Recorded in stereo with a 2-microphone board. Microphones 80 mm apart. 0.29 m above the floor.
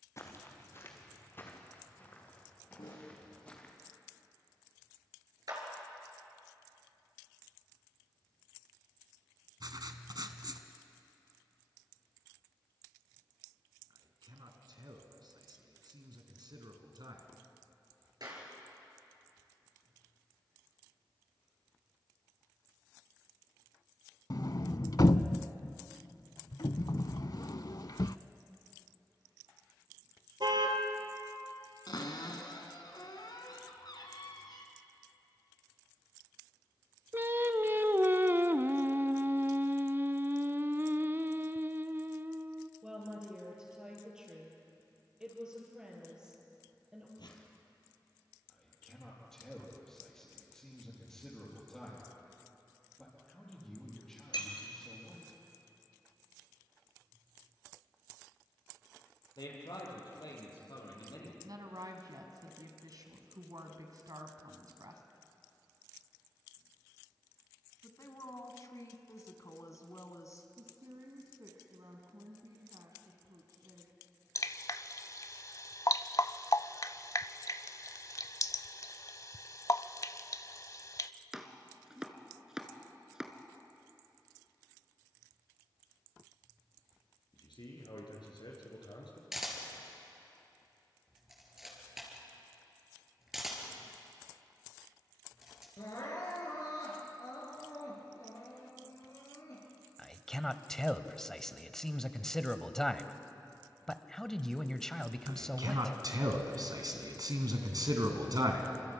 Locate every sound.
0.2 s footsteps: 35° left (ahead or behind), 4 m; by 3.7 s 10° left (ahead or behind), 5 m
2.8 s a snare drum: 85° left, 8.5 m
5.5 s a clap: 55° right (ahead or behind), 4.5 m
9.6 s writing: 65° right (ahead or behind), 1.2 m
13.9 s a man speaking: 65° right (ahead or behind), 3.5 m
18.2 s a clap: 60° right (ahead or behind), 5.5 m
24.3 s a sliding door: 55° left (ahead or behind), 0.5 m
30.4 s a car horn: 70° right (ahead or behind), 2.5 m
31.9 s a cupboard door: 65° left (ahead or behind), 2.5 m
37.1 s singing: 30° right (ahead or behind), 0.7 m
42.8 s a woman speaking: 10° right (ahead or behind), 6.5 m
47.2 s a whoosh: 65° left (ahead or behind), 2.5 m
48.5 s a man speaking: 5° left (ahead or behind), 7 m
54.3 s breaking glass: 70° left (ahead or behind), 3.5 m
59.4 s a man speaking: 65° left (ahead or behind), 6.5 m
61.4 s a woman speaking: 55° right (ahead or behind), 2.5 m
67.8 s a woman speaking: 45° left (ahead or behind), 2.5 m
70.6 s a woman speaking: 55° right (ahead or behind), 2.5 m
74.3 s dripping: 50° left (ahead or behind), 0.6 m
81.3 s chopping: 10° right (ahead or behind), 1.6 m
87.3 s a man speaking: 75° left (ahead or behind), 5 m
89.3 s a camera shutter: 5° right (ahead or behind), 5 m
95.8 s crying: 55° left (ahead or behind), 5.5 m
100.0 s a man speaking: 5° left (ahead or behind), 1.1 m
105.3 s a man speaking: 55° right (ahead or behind), 3 m